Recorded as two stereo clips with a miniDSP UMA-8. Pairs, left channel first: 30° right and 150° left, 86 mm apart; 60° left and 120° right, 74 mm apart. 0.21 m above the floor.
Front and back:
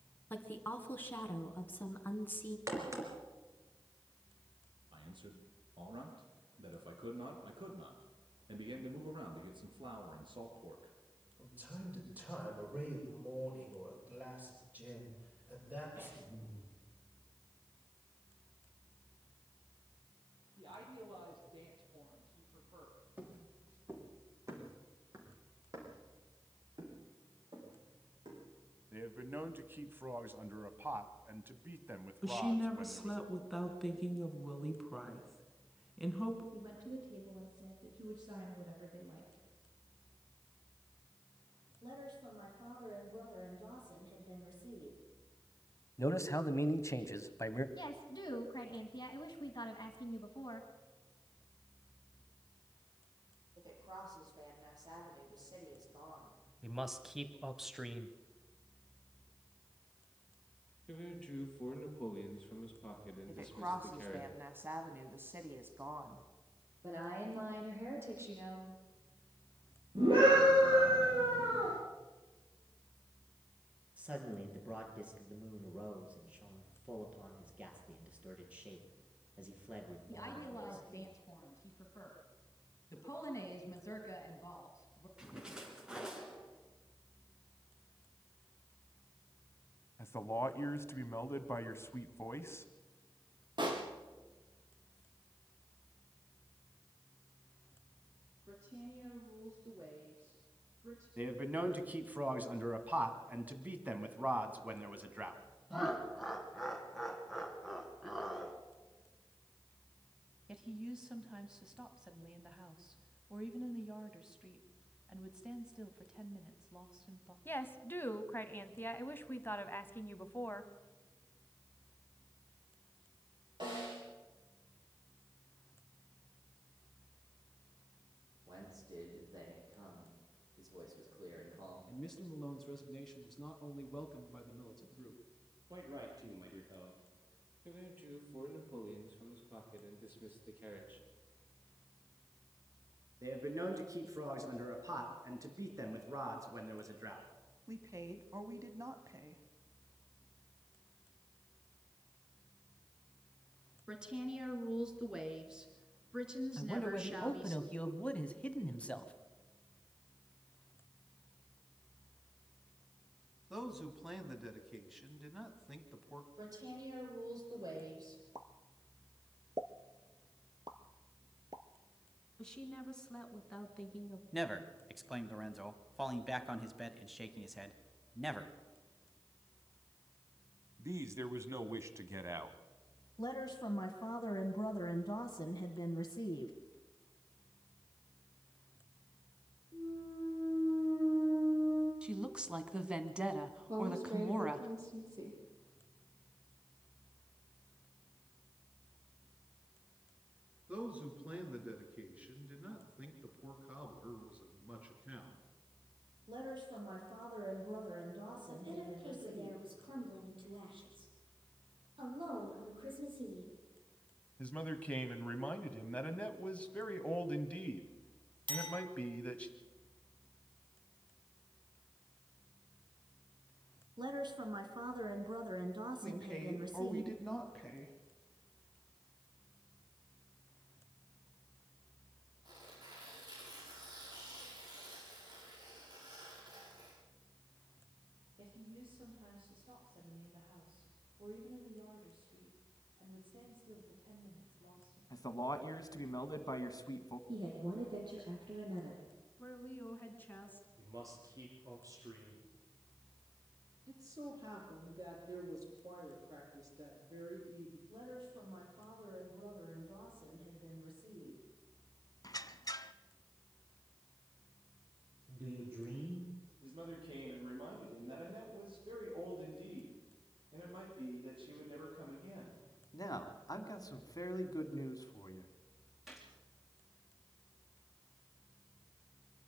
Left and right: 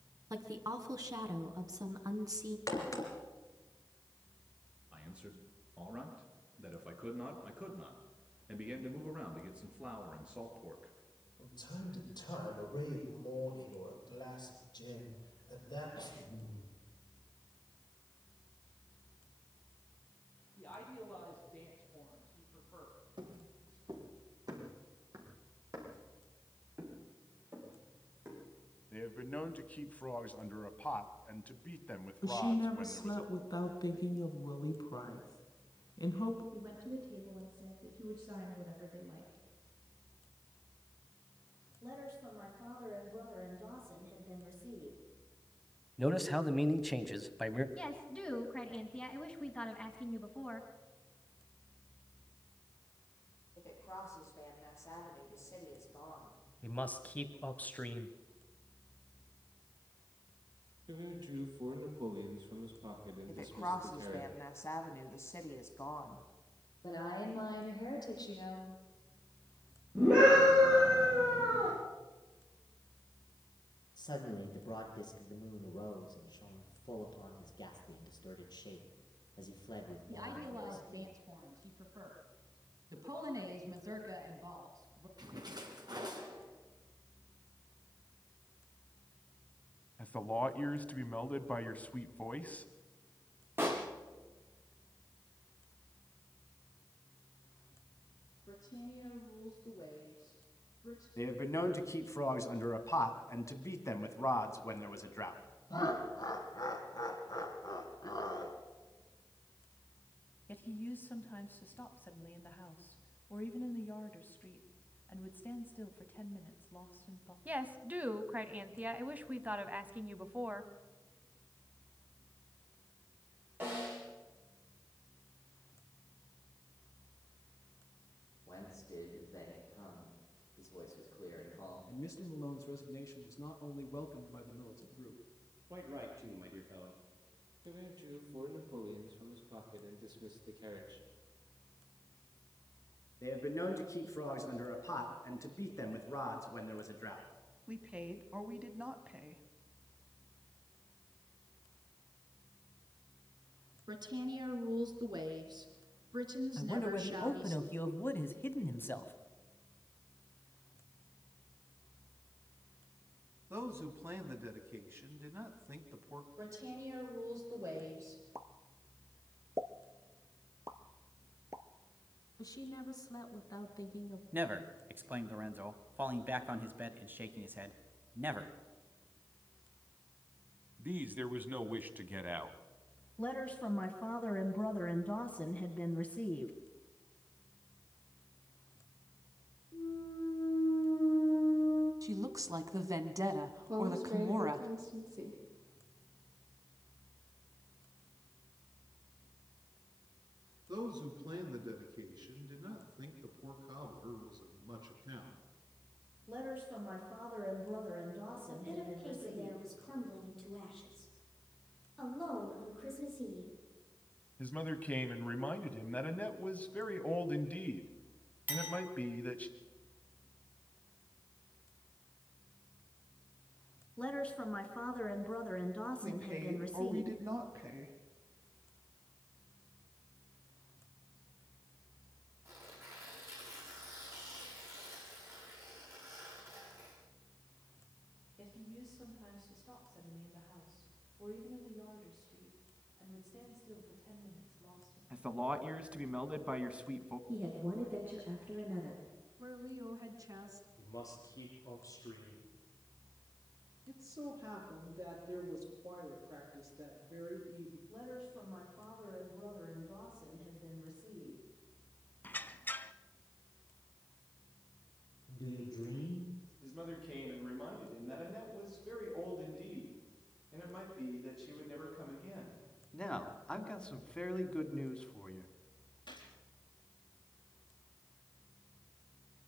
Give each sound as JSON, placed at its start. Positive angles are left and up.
{"t": 0.3, "sound": "a woman speaking", "azimuth_deg": -95, "distance_m": 2.0}
{"t": 2.7, "sound": "a crack", "azimuth_deg": 100, "distance_m": 3.0}
{"t": 4.9, "sound": "a man speaking", "azimuth_deg": 165, "distance_m": 3.5}
{"t": 11.4, "sound": "a man speaking", "azimuth_deg": 80, "distance_m": 7.5}
{"t": 16.0, "sound": "breathing", "azimuth_deg": 85, "distance_m": 7.0}
{"t": 20.6, "sound": "a woman speaking", "azimuth_deg": 135, "distance_m": 7.0}
{"t": 23.2, "sound": "footsteps", "azimuth_deg": -140, "distance_m": 4.5}
{"t": 28.9, "sound": "a man speaking", "azimuth_deg": 115, "distance_m": 1.3}
{"t": 32.2, "sound": "a woman speaking", "azimuth_deg": 60, "distance_m": 2.5}
{"t": 36.5, "sound": "a woman speaking", "azimuth_deg": -170, "distance_m": 4.0}
{"t": 41.8, "sound": "a woman speaking", "azimuth_deg": 180, "distance_m": 7.5}
{"t": 46.0, "sound": "a man speaking", "azimuth_deg": -30, "distance_m": 1.2}
{"t": 47.8, "sound": "a woman speaking", "azimuth_deg": -15, "distance_m": 1.7}
{"t": 53.6, "sound": "a woman speaking", "azimuth_deg": 115, "distance_m": 7.0}
{"t": 56.6, "sound": "a man speaking", "azimuth_deg": 70, "distance_m": 1.0}
{"t": 60.9, "sound": "a man speaking", "azimuth_deg": -110, "distance_m": 4.0}
{"t": 63.3, "sound": "a woman speaking", "azimuth_deg": 95, "distance_m": 1.3}
{"t": 66.8, "sound": "a woman speaking", "azimuth_deg": 90, "distance_m": 6.0}
{"t": 70.0, "sound": "a scream", "azimuth_deg": 160, "distance_m": 9.5}
{"t": 74.0, "sound": "a man speaking", "azimuth_deg": 75, "distance_m": 4.0}
{"t": 80.1, "sound": "a woman speaking", "azimuth_deg": -85, "distance_m": 4.0}
{"t": 85.2, "sound": "a splash", "azimuth_deg": -130, "distance_m": 3.5}
{"t": 90.0, "sound": "a man speaking", "azimuth_deg": 5, "distance_m": 1.2}
{"t": 93.6, "sound": "a pop", "azimuth_deg": 180, "distance_m": 3.0}
{"t": 98.5, "sound": "a woman speaking", "azimuth_deg": 95, "distance_m": 4.0}
{"t": 101.2, "sound": "a man speaking", "azimuth_deg": 85, "distance_m": 1.9}
{"t": 105.7, "sound": "laughter", "azimuth_deg": 60, "distance_m": 2.5}
{"t": 110.5, "sound": "a woman speaking", "azimuth_deg": 80, "distance_m": 1.4}
{"t": 117.5, "sound": "a woman speaking", "azimuth_deg": -70, "distance_m": 1.1}
{"t": 123.6, "sound": "a snare drum", "azimuth_deg": 175, "distance_m": 9.0}
{"t": 128.5, "sound": "a man speaking", "azimuth_deg": 110, "distance_m": 8.0}
{"t": 131.9, "sound": "a man speaking", "azimuth_deg": 55, "distance_m": 1.7}
{"t": 135.7, "sound": "a man speaking", "azimuth_deg": -165, "distance_m": 4.5}
{"t": 137.7, "sound": "a man speaking", "azimuth_deg": -145, "distance_m": 4.5}
{"t": 143.2, "sound": "a man speaking", "azimuth_deg": 105, "distance_m": 3.0}
{"t": 147.7, "sound": "a woman speaking", "azimuth_deg": 175, "distance_m": 1.2}
{"t": 153.9, "sound": "a woman speaking", "azimuth_deg": -130, "distance_m": 2.5}
{"t": 156.6, "sound": "a man speaking", "azimuth_deg": 35, "distance_m": 1.5}
{"t": 163.5, "sound": "a man speaking", "azimuth_deg": -125, "distance_m": 1.7}
{"t": 166.4, "sound": "a woman speaking", "azimuth_deg": -170, "distance_m": 8.5}
{"t": 168.3, "sound": "a pop", "azimuth_deg": -170, "distance_m": 0.9}
{"t": 172.4, "sound": "a woman speaking", "azimuth_deg": 50, "distance_m": 2.5}
{"t": 174.3, "sound": "a man speaking", "azimuth_deg": -120, "distance_m": 1.3}
{"t": 180.8, "sound": "a man speaking", "azimuth_deg": -175, "distance_m": 1.2}
{"t": 183.2, "sound": "a woman speaking", "azimuth_deg": 0, "distance_m": 1.3}
{"t": 189.7, "sound": "a clunk", "azimuth_deg": 115, "distance_m": 6.0}
{"t": 192.0, "sound": "a woman speaking", "azimuth_deg": -135, "distance_m": 1.5}
{"t": 193.7, "sound": "a woman speaking", "azimuth_deg": -165, "distance_m": 6.0}
{"t": 200.7, "sound": "a man speaking", "azimuth_deg": -135, "distance_m": 3.5}
{"t": 206.3, "sound": "a woman speaking", "azimuth_deg": 175, "distance_m": 6.0}
{"t": 208.5, "sound": "a woman speaking", "azimuth_deg": 150, "distance_m": 8.0}
{"t": 214.4, "sound": "a man speaking", "azimuth_deg": 25, "distance_m": 1.4}
{"t": 218.5, "sound": "a clink", "azimuth_deg": 170, "distance_m": 5.0}
{"t": 224.0, "sound": "a woman speaking", "azimuth_deg": 135, "distance_m": 2.0}
{"t": 226.0, "sound": "a woman speaking", "azimuth_deg": -110, "distance_m": 1.9}
{"t": 232.4, "sound": "tearing paper", "azimuth_deg": -175, "distance_m": 9.5}
{"t": 238.4, "sound": "a woman speaking", "azimuth_deg": 150, "distance_m": 9.5}
{"t": 245.1, "sound": "a man speaking", "azimuth_deg": -50, "distance_m": 1.7}
{"t": 247.3, "sound": "a woman speaking", "azimuth_deg": 175, "distance_m": 3.0}
{"t": 249.4, "sound": "a woman speaking", "azimuth_deg": -95, "distance_m": 2.5}
{"t": 250.8, "sound": "a man speaking", "azimuth_deg": 105, "distance_m": 6.0}
{"t": 253.9, "sound": "a woman speaking", "azimuth_deg": -165, "distance_m": 7.0}
{"t": 257.9, "sound": "a woman speaking", "azimuth_deg": 160, "distance_m": 9.5}
{"t": 262.2, "sound": "a squeak", "azimuth_deg": 0, "distance_m": 0.6}
{"t": 265.3, "sound": "a man speaking", "azimuth_deg": 85, "distance_m": 5.0}
{"t": 266.6, "sound": "a man speaking", "azimuth_deg": 150, "distance_m": 9.0}
{"t": 272.9, "sound": "a man speaking", "azimuth_deg": -15, "distance_m": 2.0}
{"t": 276.1, "sound": "a gunshot", "azimuth_deg": 65, "distance_m": 4.0}